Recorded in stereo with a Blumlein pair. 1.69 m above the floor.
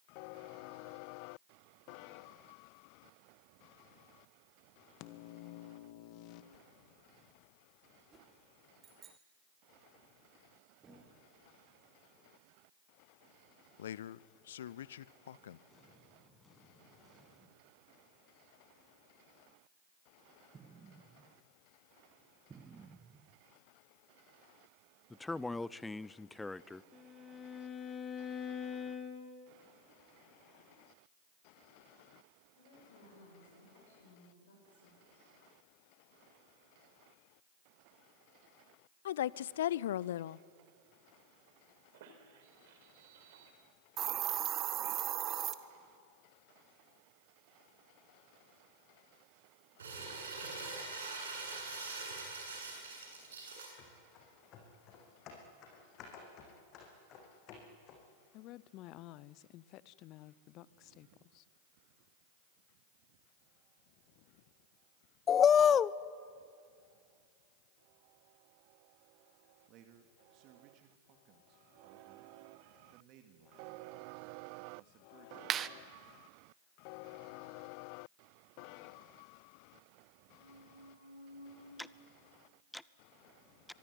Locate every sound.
5.0 s a microwave: 40° left, 1.3 m
6.5 s a whoosh: 20° right, 3 m
8.8 s a bicycle bell: 25° right, 3.5 m
10.8 s a thud: 15° right, 8.5 m
13.8 s a man speaking: 60° left, 0.6 m
15.7 s an explosion: 5° left, 5.5 m
20.5 s an explosion: 15° right, 1.2 m
25.1 s a man speaking: 10° left, 0.5 m
26.9 s a violin: 20° left, 2.5 m
32.5 s a woman speaking: 60° left, 7.5 m
39.0 s a woman speaking: 60° left, 0.5 m
41.9 s a squeak: 55° right, 4 m
44.0 s a hiss: 30° right, 1.5 m
49.8 s crumpling: 70° right, 8 m
53.8 s running footsteps: 35° left, 6 m
58.3 s a woman speaking: 40° left, 0.7 m
65.3 s a bird: 25° left, 0.5 m
69.7 s a man speaking: 40° right, 2 m
75.5 s a clap: 25° right, 0.9 m
80.4 s a squeak: 65° left, 5.5 m
81.8 s ticking: 5° left, 0.6 m